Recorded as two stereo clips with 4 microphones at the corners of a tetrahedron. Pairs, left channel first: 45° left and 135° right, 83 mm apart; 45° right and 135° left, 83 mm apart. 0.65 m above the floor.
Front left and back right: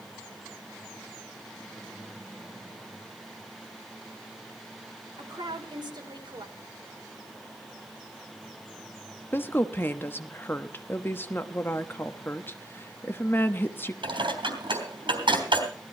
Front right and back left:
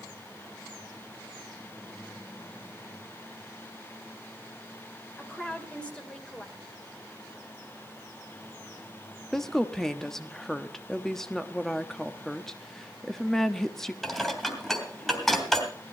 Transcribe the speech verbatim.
A crowd instantly collected. Physical pain doesn't hurt, at least not what I call hurt. If a man hits you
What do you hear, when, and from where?
5.2 s a woman speaking: 120° right, 2.5 m
9.3 s a woman speaking: 30° left, 1.1 m
14.0 s dishes clattering: 130° right, 3.5 m